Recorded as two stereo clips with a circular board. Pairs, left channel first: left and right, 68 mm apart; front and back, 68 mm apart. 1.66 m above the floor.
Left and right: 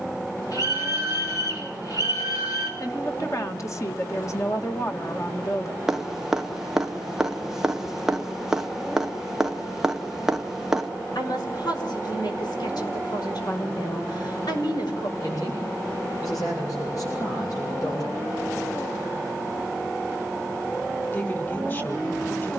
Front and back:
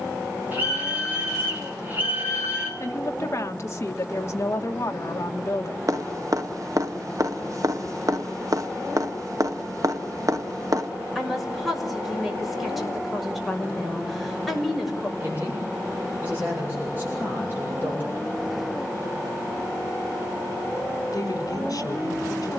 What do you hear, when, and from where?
0.5 s a scream: 115° left, 10 m
2.8 s a woman speaking: 50° left, 2 m
5.9 s dripping: 170° right, 1.6 m
11.2 s a woman speaking: 90° left, 6 m
15.2 s a woman speaking: 120° left, 8 m
21.1 s a woman speaking: 35° left, 5.5 m